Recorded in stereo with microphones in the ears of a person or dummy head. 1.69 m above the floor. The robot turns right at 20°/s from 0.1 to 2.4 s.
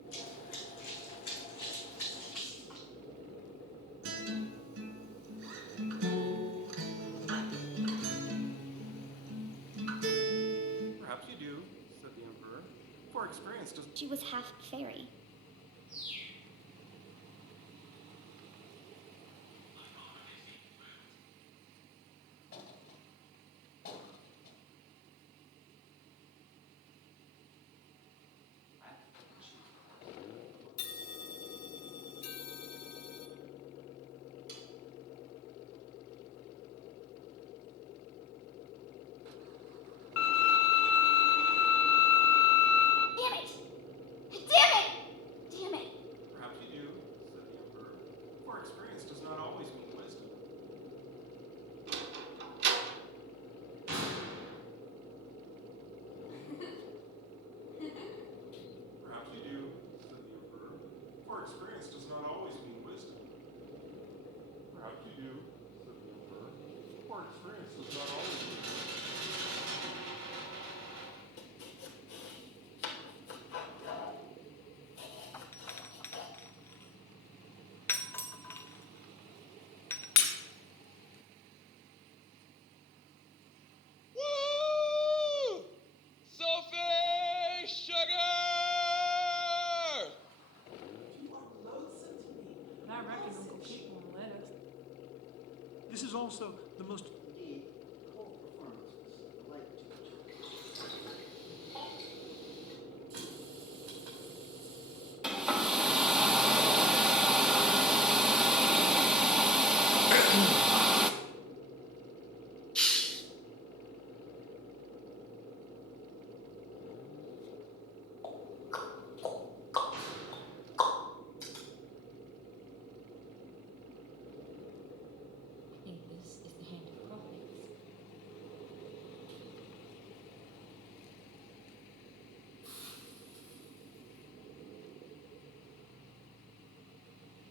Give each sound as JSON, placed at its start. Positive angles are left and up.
{"t": 0.1, "sound": "running footsteps", "side_deg": 65, "distance_m": 5.5}
{"t": 4.0, "sound": "a guitar", "side_deg": -70, "distance_m": 2.5}
{"t": 11.0, "sound": "a man speaking", "side_deg": -60, "distance_m": 1.1}
{"t": 14.0, "sound": "a woman speaking", "side_deg": -35, "distance_m": 1.0}
{"t": 15.9, "sound": "a bird", "side_deg": -5, "distance_m": 4.5}
{"t": 19.8, "sound": "whispering", "side_deg": -25, "distance_m": 4.0}
{"t": 22.5, "sound": "a thud", "side_deg": 45, "distance_m": 2.5}
{"t": 28.8, "sound": "a man speaking", "side_deg": -5, "distance_m": 4.0}
{"t": 30.8, "sound": "a bell", "side_deg": 55, "distance_m": 1.6}
{"t": 34.5, "sound": "sawing", "side_deg": -40, "distance_m": 2.0}
{"t": 40.2, "sound": "a violin", "side_deg": 70, "distance_m": 1.2}
{"t": 43.2, "sound": "a shout", "side_deg": 20, "distance_m": 0.9}
{"t": 46.3, "sound": "a man speaking", "side_deg": -70, "distance_m": 3.0}
{"t": 51.9, "sound": "a sliding door", "side_deg": -60, "distance_m": 1.3}
{"t": 53.9, "sound": "an explosion", "side_deg": -60, "distance_m": 5.5}
{"t": 56.3, "sound": "a giggle", "side_deg": 35, "distance_m": 3.5}
{"t": 59.0, "sound": "a man speaking", "side_deg": -80, "distance_m": 4.5}
{"t": 64.7, "sound": "a man speaking", "side_deg": -20, "distance_m": 1.4}
{"t": 67.8, "sound": "dishes clattering", "side_deg": -80, "distance_m": 6.5}
{"t": 71.4, "sound": "chopping", "side_deg": 45, "distance_m": 1.3}
{"t": 75.3, "sound": "a doorbell", "side_deg": 15, "distance_m": 0.6}
{"t": 80.2, "sound": "breaking glass", "side_deg": 55, "distance_m": 2.5}
{"t": 84.2, "sound": "a shout", "side_deg": 5, "distance_m": 0.6}
{"t": 91.1, "sound": "a woman speaking", "side_deg": -55, "distance_m": 6.5}
{"t": 92.8, "sound": "a woman speaking", "side_deg": -75, "distance_m": 1.5}
{"t": 95.9, "sound": "a man speaking", "side_deg": 75, "distance_m": 0.8}
{"t": 97.2, "sound": "a man speaking", "side_deg": 30, "distance_m": 4.5}
{"t": 100.3, "sound": "boiling", "side_deg": 25, "distance_m": 3.5}
{"t": 101.8, "sound": "a baby crying", "side_deg": -5, "distance_m": 2.5}
{"t": 103.1, "sound": "a running tap", "side_deg": -65, "distance_m": 7.5}
{"t": 105.2, "sound": "a hair dryer", "side_deg": -5, "distance_m": 0.8}
{"t": 110.1, "sound": "throat clearing", "side_deg": 50, "distance_m": 0.7}
{"t": 112.8, "sound": "a hiss", "side_deg": 5, "distance_m": 0.6}
{"t": 118.2, "sound": "ticking", "side_deg": 20, "distance_m": 1.9}
{"t": 119.9, "sound": "an explosion", "side_deg": -60, "distance_m": 7.0}
{"t": 121.4, "sound": "a finger snap", "side_deg": 20, "distance_m": 5.5}
{"t": 125.7, "sound": "a woman speaking", "side_deg": -30, "distance_m": 1.2}
{"t": 132.6, "sound": "a hiss", "side_deg": 25, "distance_m": 4.5}